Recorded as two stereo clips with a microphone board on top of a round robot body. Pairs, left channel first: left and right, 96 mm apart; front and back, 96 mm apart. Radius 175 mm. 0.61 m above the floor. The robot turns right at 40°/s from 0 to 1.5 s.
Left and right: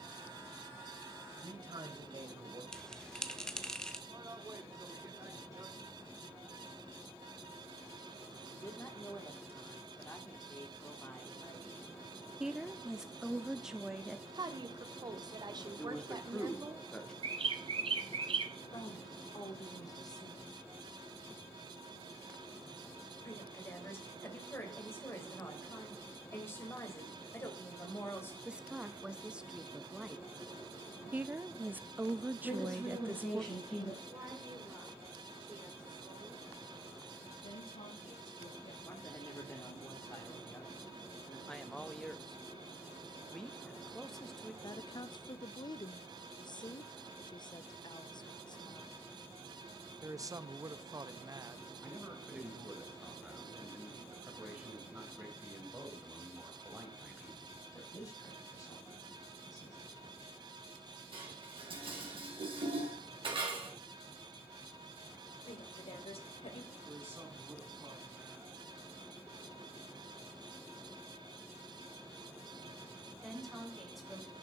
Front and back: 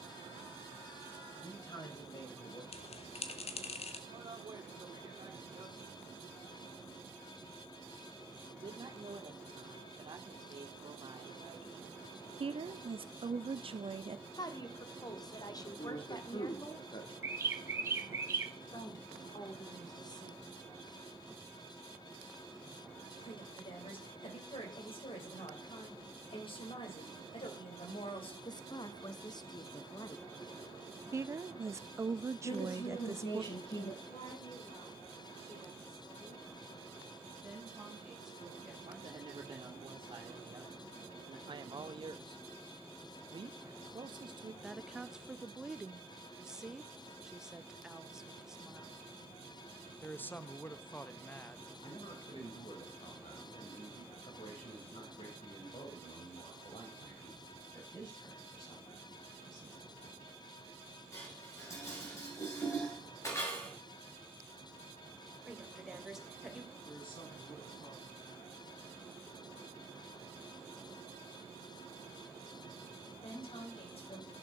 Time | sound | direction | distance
1.4 | a man speaking | 55° right | 5 m
2.7 | a bell | 5° left | 0.5 m
4.1 | a man speaking | 145° right | 2 m
8.5 | a woman speaking | 155° left | 2.5 m
12.4 | a woman speaking | 175° right | 1.3 m
14.4 | a woman speaking | 45° right | 1.8 m
15.8 | a man speaking | 10° left | 2.5 m
17.2 | a bird | 120° right | 1.1 m
18.7 | a woman speaking | 45° left | 2.5 m
23.2 | a woman speaking | 25° left | 3.5 m
28.4 | a woman speaking | 15° right | 0.9 m
31.1 | a woman speaking | 150° right | 0.6 m
32.4 | a woman speaking | 10° left | 8 m
34.1 | a woman speaking | 20° right | 9 m
37.4 | a woman speaking | 100° left | 4 m
38.9 | a man speaking | 150° left | 2.5 m
41.5 | a man speaking | 175° left | 1.2 m
44.6 | a woman speaking | 100° left | 0.7 m
50.0 | a man speaking | 60° right | 0.9 m
51.8 | a man speaking | 15° right | 3.5 m
57.7 | a woman speaking | 40° left | 5.5 m
61.1 | dishes clattering | 60° right | 3.5 m
65.5 | a woman speaking | 95° left | 3 m
66.8 | a man speaking | 25° right | 8.5 m
73.2 | a woman speaking | straight ahead | 4.5 m